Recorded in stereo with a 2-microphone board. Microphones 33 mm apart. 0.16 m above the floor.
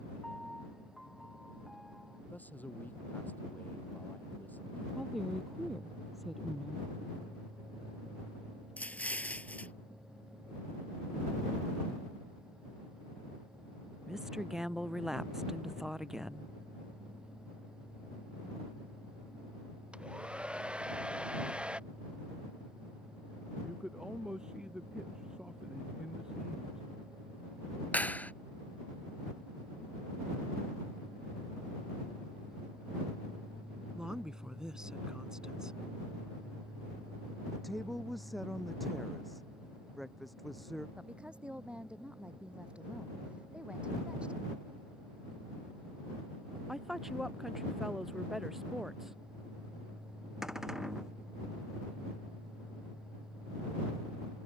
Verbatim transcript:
Thus has a week passed away while I have listened. How very queer, said Una. Mister Gamble relapsed into thought again. You could almost see the pitch softening in the seams. Long before this, said Constance. The table was set on the terrace. Breakfast was served. But because the old man did not like being left alone, they went and fetched him. I thought you up-country fellows were better sports.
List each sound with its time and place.
0.2 s a piano: centre (ahead or behind)
2.3 s a man speaking: 60° left (ahead or behind)
5.0 s a woman speaking: 5° right (ahead or behind)
8.8 s an explosion: 50° left (ahead or behind)
14.1 s a woman speaking: 15° right (ahead or behind)
19.9 s a hair dryer: 35° right (ahead or behind)
23.6 s a man speaking: 20° right (ahead or behind)
27.9 s a clap: 55° left (ahead or behind)
34.0 s a woman speaking: 25° right (ahead or behind)
37.5 s a woman speaking: centre (ahead or behind)
41.0 s a woman speaking: 35° right (ahead or behind)
46.7 s a woman speaking: 5° right (ahead or behind)
50.4 s a cupboard door: 15° right (ahead or behind)